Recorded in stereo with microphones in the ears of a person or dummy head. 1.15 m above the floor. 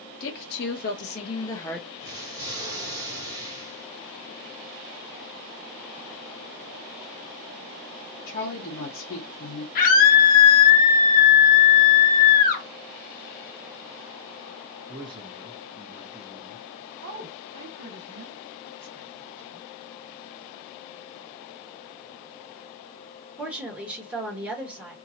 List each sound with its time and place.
0.2 s a woman speaking: 70° left (ahead or behind), 1.0 m; by 1.9 s 5° left (ahead or behind), 0.7 m
2.0 s an explosion: 20° right (ahead or behind), 1.7 m
8.3 s a woman speaking: 60° left (ahead or behind), 1.1 m
9.8 s a scream: 50° left (ahead or behind), 1.2 m
14.9 s a man speaking: 20° right (ahead or behind), 0.8 m
17.0 s a woman speaking: 60° right (ahead or behind), 1.3 m
23.4 s a woman speaking: centre (ahead or behind), 1.4 m